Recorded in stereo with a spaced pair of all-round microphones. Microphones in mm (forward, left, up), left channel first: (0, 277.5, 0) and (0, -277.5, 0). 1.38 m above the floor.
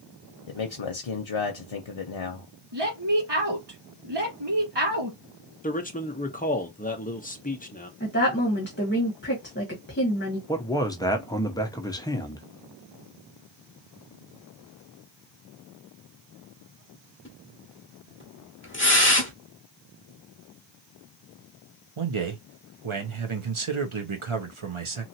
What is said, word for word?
It makes my skin dry to think of it now. Let me out! Let me out! Sir Richmond recalled that little speech now. At that moment, the ring pricked like a pin running. What was that on the back of his hand? One day, when, having considerably recovered from my second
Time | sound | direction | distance
0.5 | a man speaking | 55° left (ahead or behind) | 0.6 m
2.7 | a woman speaking | 45° right (ahead or behind) | 1.5 m
5.6 | a man speaking | 15° left (ahead or behind) | 0.7 m
8.0 | a woman speaking | 20° left (ahead or behind) | 1.1 m
10.5 | a man speaking | 5° left (ahead or behind) | 0.6 m
17.2 | a splash | 20° left (ahead or behind) | 1.0 m
22.0 | a man speaking | 60° right (ahead or behind) | 0.9 m